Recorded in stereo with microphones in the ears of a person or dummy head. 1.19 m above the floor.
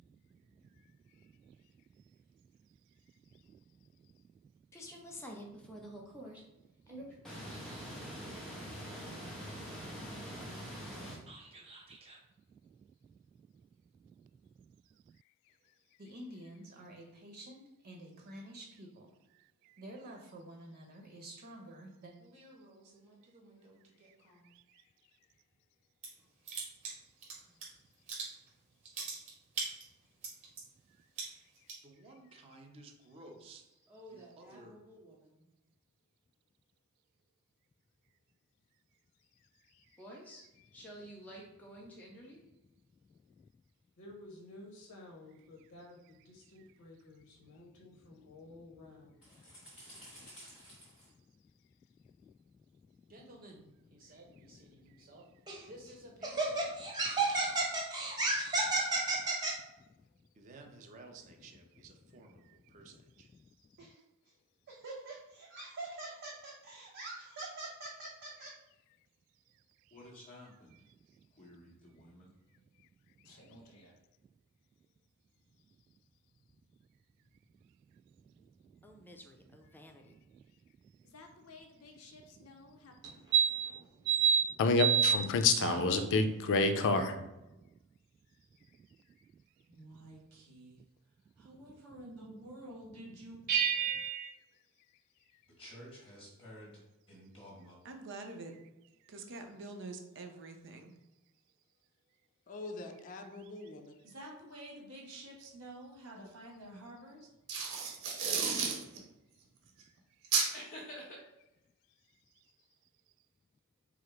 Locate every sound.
4.7 s a woman speaking: 15° left (ahead or behind), 0.7 m; by 7.2 s 10° right (ahead or behind), 1.0 m
7.2 s a hiss: 5° left (ahead or behind), 0.6 m
11.3 s whispering: 25° right (ahead or behind), 0.8 m
16.0 s a woman speaking: 45° right (ahead or behind), 0.8 m
22.2 s a woman speaking: 35° right (ahead or behind), 2.0 m
26.0 s crushing: 40° right (ahead or behind), 1.7 m
31.8 s a man speaking: 30° right (ahead or behind), 0.9 m
33.9 s a woman speaking: 10° right (ahead or behind), 0.8 m
40.0 s a woman speaking: 5° left (ahead or behind), 0.8 m
44.0 s a woman speaking: 85° left, 0.9 m
49.2 s a bird: 10° right (ahead or behind), 1.0 m
53.1 s a man speaking: 40° right (ahead or behind), 0.9 m
55.5 s laughter: 20° right (ahead or behind), 1.0 m
60.4 s a man speaking: 45° right (ahead or behind), 0.8 m
63.8 s laughter: 55° right (ahead or behind), 0.6 m
69.9 s a man speaking: 35° left (ahead or behind), 1.4 m
73.2 s a man speaking: 85° left, 1.1 m
78.8 s a woman speaking: 10° left (ahead or behind), 0.5 m
81.0 s a woman speaking: 70° left (ahead or behind), 0.7 m
83.0 s a fire alarm: 20° right (ahead or behind), 1.1 m
84.6 s a man speaking: 70° left (ahead or behind), 0.5 m
89.7 s a woman speaking: 65° right (ahead or behind), 1.9 m
93.5 s a bell: 50° right (ahead or behind), 2 m
95.5 s a man speaking: 25° left (ahead or behind), 1.8 m
97.8 s a woman speaking: 60° right (ahead or behind), 0.7 m
102.5 s a woman speaking: 40° left (ahead or behind), 0.5 m
104.0 s a woman speaking: 80° right, 1.5 m
107.5 s tape being pulled: 85° right, 1.2 m
110.5 s laughter: 40° left (ahead or behind), 1.5 m